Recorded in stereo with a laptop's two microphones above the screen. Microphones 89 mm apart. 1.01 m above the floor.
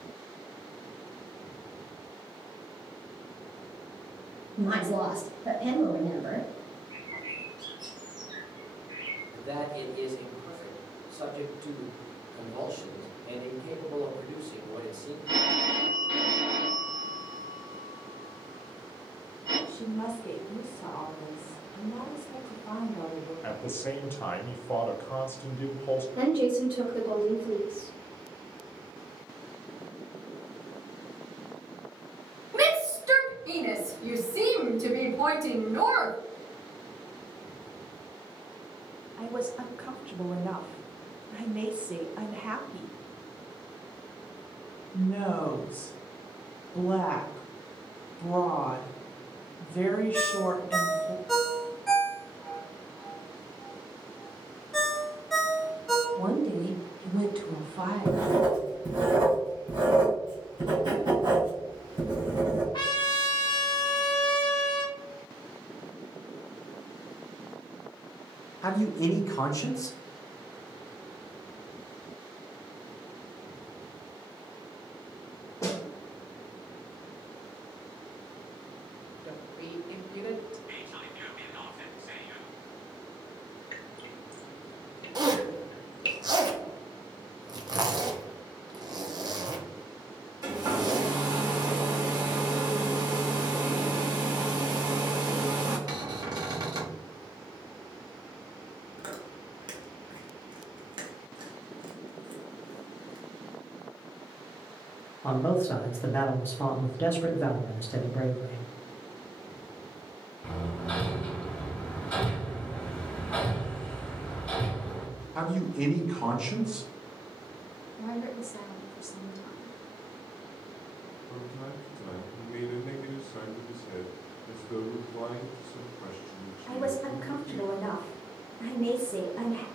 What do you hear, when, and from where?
4.6 s a woman speaking: 55° right (ahead or behind), 1.1 m
6.9 s a bird: 50° right (ahead or behind), 0.7 m
9.3 s a man speaking: 45° right (ahead or behind), 1.5 m
15.3 s a phone ringing: 50° right (ahead or behind), 1.8 m
19.7 s a woman speaking: 30° left (ahead or behind), 1.3 m
23.4 s a man speaking: 25° left (ahead or behind), 0.6 m
26.1 s a woman speaking: 70° right (ahead or behind), 1.9 m
32.5 s a shout: 35° right (ahead or behind), 1.5 m
39.2 s a woman speaking: 15° right (ahead or behind), 0.5 m
44.9 s a woman speaking: 20° left (ahead or behind), 0.7 m
50.1 s a ringtone: centre (ahead or behind), 0.6 m
56.2 s a woman speaking: 65° right (ahead or behind), 1.0 m
58.0 s writing: 60° right (ahead or behind), 2.0 m
62.7 s a trumpet: 55° left (ahead or behind), 0.9 m
68.6 s a man speaking: 40° left (ahead or behind), 0.8 m
75.6 s a snare drum: 35° left (ahead or behind), 0.9 m
79.2 s a woman speaking: 55° right (ahead or behind), 1.0 m
80.7 s whispering: 20° right (ahead or behind), 0.6 m
83.7 s dripping: 55° left (ahead or behind), 0.7 m
85.2 s a zipper: 50° right (ahead or behind), 0.7 m
90.4 s a hair dryer: 45° right (ahead or behind), 1.2 m
95.9 s a cupboard door: 50° right (ahead or behind), 1.1 m
99.0 s chewing: 60° right (ahead or behind), 1.0 m
105.2 s a man speaking: 25° left (ahead or behind), 0.8 m
110.4 s hammering: 15° left (ahead or behind), 1.3 m
115.3 s a man speaking: 10° right (ahead or behind), 1.1 m
118.0 s a woman speaking: 30° left (ahead or behind), 0.9 m
121.3 s a man speaking: 45° left (ahead or behind), 0.9 m
126.7 s a woman speaking: 30° left (ahead or behind), 1.0 m